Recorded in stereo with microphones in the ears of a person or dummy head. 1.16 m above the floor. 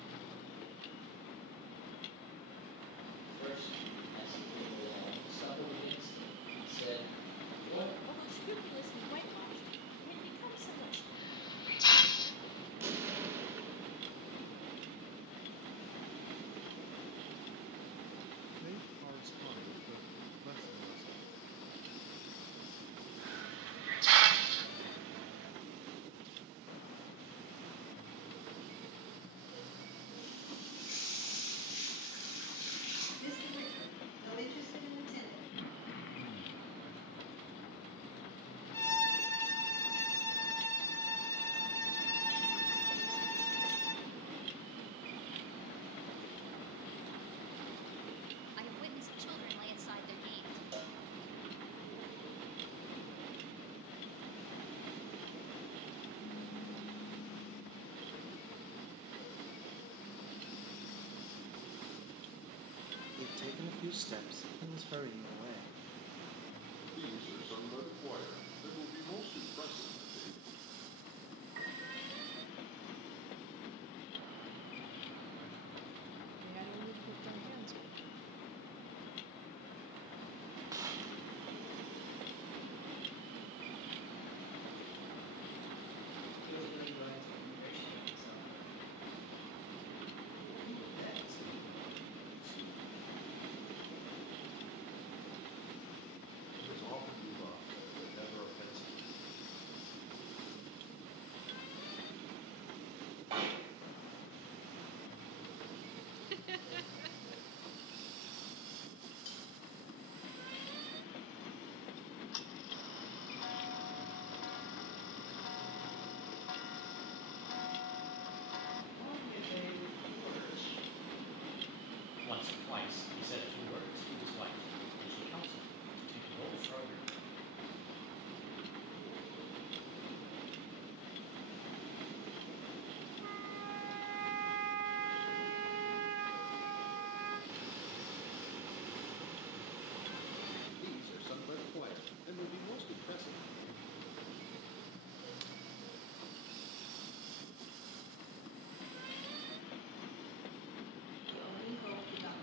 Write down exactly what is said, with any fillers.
First, as he came along, he stumbled against him and said, What? Although scrupulously whitewashed, it had become somewhat Make ours hard, but less noisy. Mister Ricker, no interested in attending. I have witnessed children lay aside their games. He'd taken a few steps and was hurrying away. These are sung by the choir and will be most impressive, I think. They had only to put their hands on him. He was really going to ingratiate himself with them. Well, you bet it's going to be hard, I assume. He was often rebuffed, but never offensively. Only if they flourish. Once or twice he said a few words to his wife, and she counseled him to take no further. These are sung by the choir and will be most impressive, I think. The only hope the doctor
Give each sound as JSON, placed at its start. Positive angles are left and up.
{"t": 3.2, "sound": "a man speaking", "side_deg": 45, "distance_m": 4.0}
{"t": 8.1, "sound": "a woman speaking", "side_deg": 45, "distance_m": 1.1}
{"t": 11.1, "sound": "a hiss", "side_deg": 20, "distance_m": 0.5}
{"t": 12.8, "sound": "an explosion", "side_deg": -15, "distance_m": 1.1}
{"t": 18.6, "sound": "a man speaking", "side_deg": -45, "distance_m": 0.6}
{"t": 23.2, "sound": "a hiss", "side_deg": -70, "distance_m": 0.6}
{"t": 30.1, "sound": "a running tap", "side_deg": 70, "distance_m": 5.0}
{"t": 33.2, "sound": "a woman speaking", "side_deg": 60, "distance_m": 5.5}
{"t": 35.5, "sound": "throat clearing", "side_deg": 65, "distance_m": 0.9}
{"t": 38.7, "sound": "a violin", "side_deg": 15, "distance_m": 0.8}
{"t": 48.6, "sound": "a woman speaking", "side_deg": -70, "distance_m": 1.2}
{"t": 50.7, "sound": "a cowbell", "side_deg": -20, "distance_m": 0.8}
{"t": 56.2, "sound": "a pop", "side_deg": 50, "distance_m": 0.9}
{"t": 63.2, "sound": "a man speaking", "side_deg": -20, "distance_m": 1.0}
{"t": 66.9, "sound": "a man speaking", "side_deg": 10, "distance_m": 2.5}
{"t": 71.6, "sound": "a piano", "side_deg": -55, "distance_m": 2.5}
{"t": 76.4, "sound": "a woman speaking", "side_deg": -45, "distance_m": 0.6}
{"t": 80.7, "sound": "a gunshot", "side_deg": -15, "distance_m": 0.5}
{"t": 86.5, "sound": "a man speaking", "side_deg": 85, "distance_m": 4.0}
{"t": 90.6, "sound": "a man speaking", "side_deg": 55, "distance_m": 3.0}
{"t": 96.6, "sound": "a man speaking", "side_deg": 25, "distance_m": 4.0}
{"t": 103.3, "sound": "hammering", "side_deg": -30, "distance_m": 6.5}
{"t": 106.1, "sound": "laughter", "side_deg": -55, "distance_m": 0.7}
{"t": 109.2, "sound": "cutlery clinking", "side_deg": 70, "distance_m": 2.0}
{"t": 112.0, "sound": "ticking", "side_deg": 70, "distance_m": 0.5}
{"t": 118.9, "sound": "a woman speaking", "side_deg": 60, "distance_m": 5.0}
{"t": 122.2, "sound": "a man speaking", "side_deg": 15, "distance_m": 5.0}
{"t": 127.1, "sound": "a clap", "side_deg": -55, "distance_m": 0.9}
{"t": 133.2, "sound": "a flute", "side_deg": -60, "distance_m": 1.0}
{"t": 137.5, "sound": "a hiss", "side_deg": -10, "distance_m": 1.6}
{"t": 140.8, "sound": "a man speaking", "side_deg": 35, "distance_m": 0.8}
{"t": 145.4, "sound": "a ringtone", "side_deg": -60, "distance_m": 1.4}
{"t": 151.3, "sound": "a woman speaking", "side_deg": 60, "distance_m": 3.0}